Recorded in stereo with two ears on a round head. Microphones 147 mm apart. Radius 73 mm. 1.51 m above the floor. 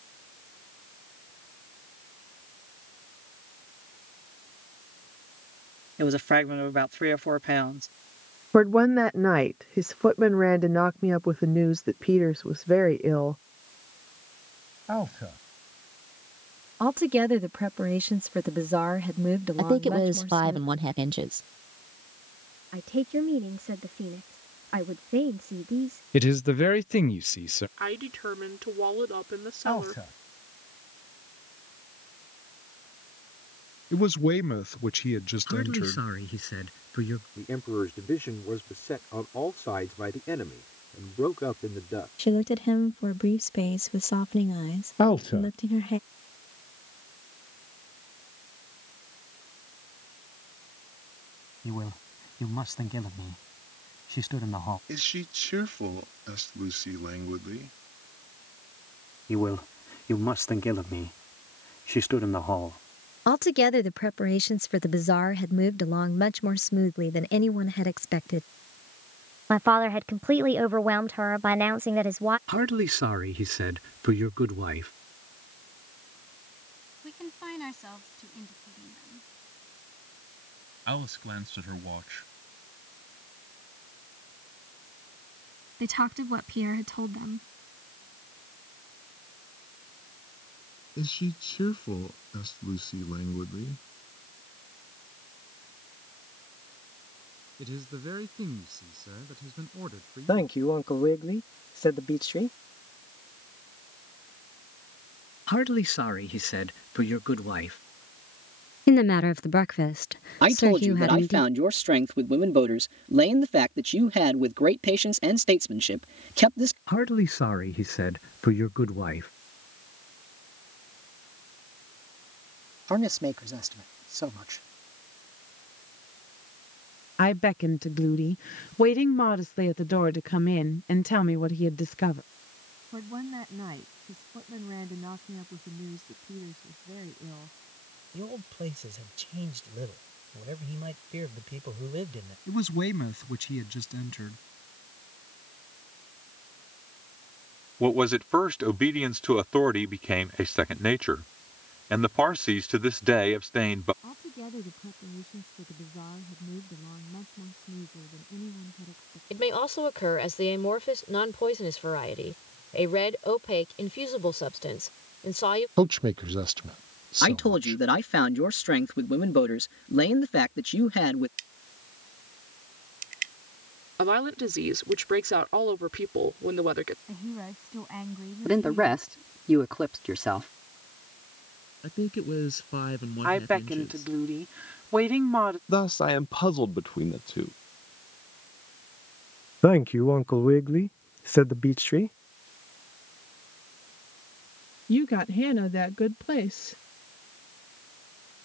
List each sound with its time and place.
6.0 s a man speaking: 65° right (ahead or behind)
8.5 s a woman speaking: 5° right (ahead or behind)
14.9 s a man speaking: 5° right (ahead or behind)
16.8 s a woman speaking: 10° right (ahead or behind)
19.6 s a woman speaking: 30° right (ahead or behind)
22.7 s a woman speaking: 70° right (ahead or behind)
26.1 s a man speaking: 50° left (ahead or behind)
27.8 s a woman speaking: 80° right
29.6 s a man speaking: 20° left (ahead or behind)
33.9 s a man speaking: 65° left (ahead or behind)
35.5 s a man speaking: 85° left
37.4 s a man speaking: 15° left (ahead or behind)
42.2 s a woman speaking: 35° left (ahead or behind)
45.0 s a man speaking: 30° left (ahead or behind)
51.6 s a man speaking: 25° left (ahead or behind)
54.9 s a man speaking: 80° right
59.3 s a man speaking: 15° left (ahead or behind)
63.3 s a woman speaking: 65° left (ahead or behind)
69.5 s a woman speaking: 10° right (ahead or behind)
72.5 s a man speaking: 85° right
77.0 s a woman speaking: centre (ahead or behind)
80.9 s a man speaking: 80° right
85.8 s a woman speaking: 70° right (ahead or behind)
91.0 s a man speaking: 30° left (ahead or behind)
97.6 s a man speaking: 25° right (ahead or behind)
100.3 s a man speaking: 25° left (ahead or behind)
105.5 s a man speaking: 85° left
108.9 s a woman speaking: 60° left (ahead or behind)
110.4 s a man speaking: 45° right (ahead or behind)
116.9 s a man speaking: 70° left (ahead or behind)
122.9 s a man speaking: 20° right (ahead or behind)
127.2 s a woman speaking: 50° left (ahead or behind)
132.9 s a woman speaking: 25° right (ahead or behind)
138.1 s a man speaking: 40° right (ahead or behind)
142.5 s a man speaking: 85° left
147.8 s a man speaking: 5° right (ahead or behind)
154.0 s a woman speaking: 30° left (ahead or behind)
159.3 s a woman speaking: 40° left (ahead or behind)
165.8 s a man speaking: 30° right (ahead or behind)
167.2 s a man speaking: 85° left
171.4 s a crack: 55° right (ahead or behind)
174.0 s a woman speaking: 75° right (ahead or behind)
177.1 s a woman speaking: 5° right (ahead or behind)
178.4 s a man speaking: 5° right (ahead or behind)
181.8 s a woman speaking: 50° left (ahead or behind)
183.2 s a woman speaking: 10° right (ahead or behind)
185.7 s a man speaking: 30° left (ahead or behind)
189.6 s a man speaking: 10° left (ahead or behind)
194.9 s a woman speaking: 60° left (ahead or behind)